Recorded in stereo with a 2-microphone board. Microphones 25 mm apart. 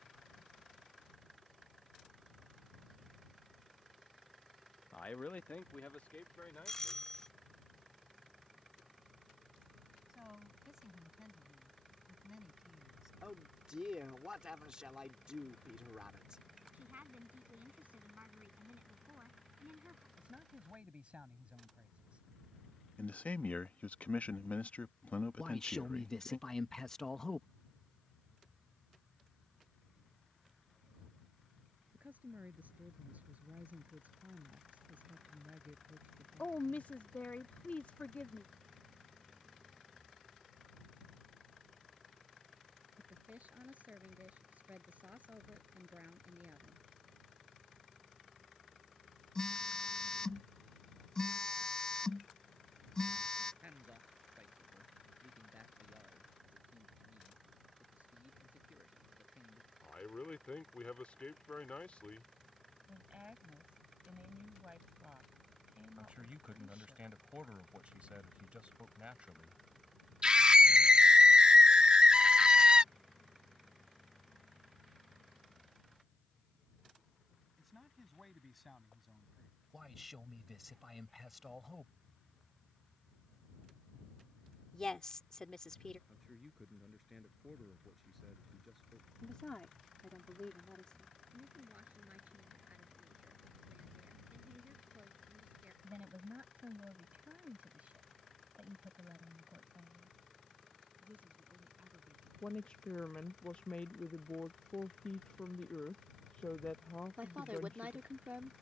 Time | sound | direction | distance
4.9 | a man speaking | 30° left (ahead or behind) | ?
6.7 | a doorbell | 15° left (ahead or behind) | ?
10.1 | a woman speaking | 25° right (ahead or behind) | ?
13.2 | a man speaking | 35° right (ahead or behind) | ?
16.7 | a woman speaking | 85° right | ?
20.2 | a man speaking | 45° right (ahead or behind) | ?
23.0 | a man speaking | 65° left (ahead or behind) | ?
25.4 | a man speaking | 25° left (ahead or behind) | ?
31.9 | a woman speaking | 80° right | ?
36.4 | a woman speaking | 70° left (ahead or behind) | ?
43.0 | a woman speaking | 80° right | ?
49.4 | a phone buzzing | 20° left (ahead or behind) | ?
53.6 | a man speaking | 70° right (ahead or behind) | ?
59.8 | a man speaking | 50° left (ahead or behind) | ?
62.9 | a woman speaking | 50° right (ahead or behind) | ?
66.0 | a man speaking | 45° right (ahead or behind) | ?
70.2 | a scream | 40° right (ahead or behind) | ?
77.6 | a man speaking | 5° left (ahead or behind) | ?
79.7 | a man speaking | 10° right (ahead or behind) | ?
84.7 | a woman speaking | 30° left (ahead or behind) | ?
86.1 | a man speaking | centre (ahead or behind) | ?
89.2 | a woman speaking | 30° left (ahead or behind) | ?
91.3 | a woman speaking | 70° right (ahead or behind) | ?
95.8 | a woman speaking | 70° right (ahead or behind) | ?
101.0 | a woman speaking | 80° right | ?
102.4 | a woman speaking | 40° left (ahead or behind) | ?
107.2 | a woman speaking | 80° right | ?